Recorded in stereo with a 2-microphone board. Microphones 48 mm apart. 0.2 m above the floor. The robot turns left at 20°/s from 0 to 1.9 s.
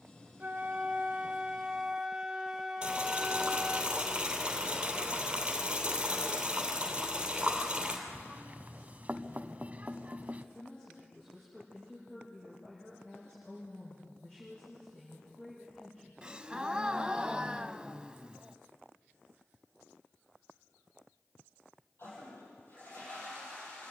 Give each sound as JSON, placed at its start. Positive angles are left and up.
{"t": 0.4, "sound": "a flute", "azimuth_deg": -135, "distance_m": 1.1}
{"t": 2.8, "sound": "boiling", "side_deg": -20, "distance_m": 2.5}
{"t": 8.1, "sound": "knocking", "side_deg": -30, "distance_m": 0.8}
{"t": 10.6, "sound": "a woman speaking", "side_deg": 20, "distance_m": 7.0}
{"t": 16.2, "sound": "a gasp", "side_deg": -20, "distance_m": 0.7}
{"t": 22.0, "sound": "a toilet flushing", "side_deg": 50, "distance_m": 8.0}